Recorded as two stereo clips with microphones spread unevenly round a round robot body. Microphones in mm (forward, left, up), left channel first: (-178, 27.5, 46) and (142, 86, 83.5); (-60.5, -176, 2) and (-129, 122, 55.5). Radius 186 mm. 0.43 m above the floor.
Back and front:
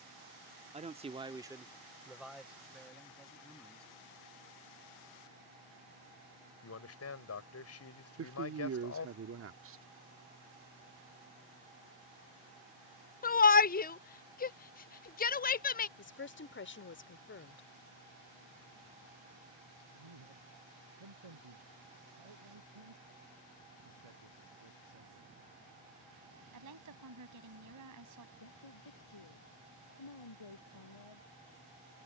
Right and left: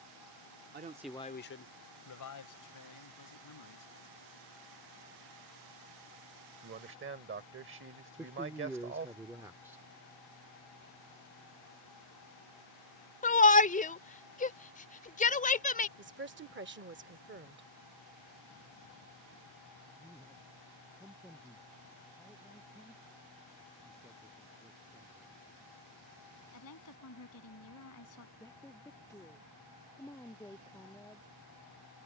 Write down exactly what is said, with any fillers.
I don't see why we should revive such very unpleasant memories. You understand, Doctor? She used to be my guest all... have elapsed. Who are you? Get, get away from me! His first impression was confirmed. At length, upon her getting nearer, I saw... Get her victory. Come on, brave comrade.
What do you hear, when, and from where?
0.7 s a man speaking: 70° left; by 3.9 s 85° right
6.6 s a man speaking: 155° left
8.2 s a man speaking: 10° left
13.2 s a shout: 120° right
16.0 s a woman speaking: 155° left
19.9 s a man speaking: 10° left
26.5 s a woman speaking: 30° right
28.4 s a woman speaking: 160° right